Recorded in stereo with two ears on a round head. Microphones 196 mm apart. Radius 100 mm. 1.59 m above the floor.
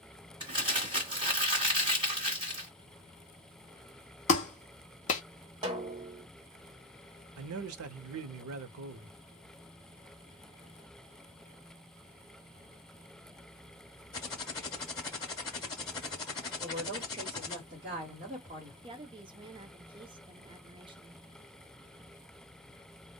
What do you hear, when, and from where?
0.4 s crumpling: 20° right (ahead or behind), 1.8 m
4.3 s a clap: 35° left (ahead or behind), 0.6 m
5.6 s a snare drum: 20° right (ahead or behind), 1.3 m
7.4 s a man speaking: 75° right (ahead or behind), 0.6 m
14.1 s typing on a keyboard: 20° left (ahead or behind), 1.3 m
16.6 s a woman speaking: 25° right (ahead or behind), 1.1 m
18.8 s a woman speaking: 20° right (ahead or behind), 0.5 m